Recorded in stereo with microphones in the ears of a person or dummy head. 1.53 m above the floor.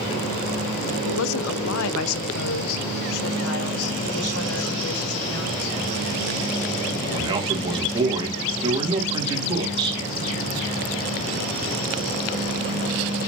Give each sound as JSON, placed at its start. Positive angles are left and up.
{"t": 1.1, "sound": "a woman speaking", "side_deg": 75, "distance_m": 0.6}
{"t": 7.1, "sound": "a man speaking", "side_deg": -25, "distance_m": 3.5}